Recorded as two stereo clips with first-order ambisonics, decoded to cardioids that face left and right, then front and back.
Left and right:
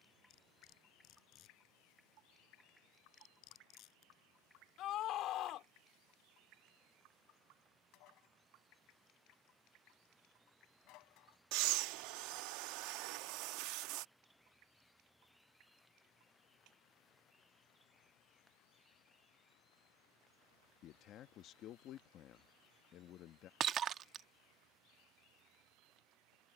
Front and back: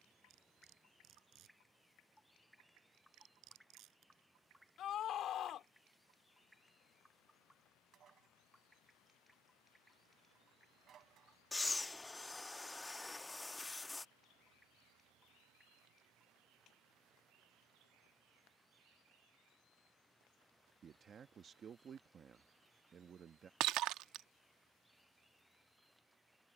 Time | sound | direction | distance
0.3 | cutlery clinking | 135° left | ?
4.8 | a scream | 50° left | ?
7.9 | dishes clattering | 120° left | ?
11.5 | breathing | 80° right | ?
16.7 | a snare drum | 55° right | ?
20.8 | a man speaking | 125° left | ?
23.6 | breaking glass | 145° right | ?